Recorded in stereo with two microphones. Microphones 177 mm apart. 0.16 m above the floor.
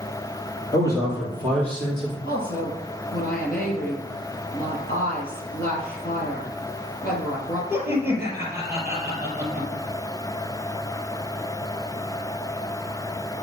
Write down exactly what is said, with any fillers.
I was offered five cents a Also, when I am angry, my eyes flash fire. That's rock, rock.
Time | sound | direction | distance
0.7 | a man speaking | 20° left (ahead or behind) | 4 m
2.2 | a woman speaking | 55° left (ahead or behind) | 4.5 m
7.7 | laughter | 15° right (ahead or behind) | 4 m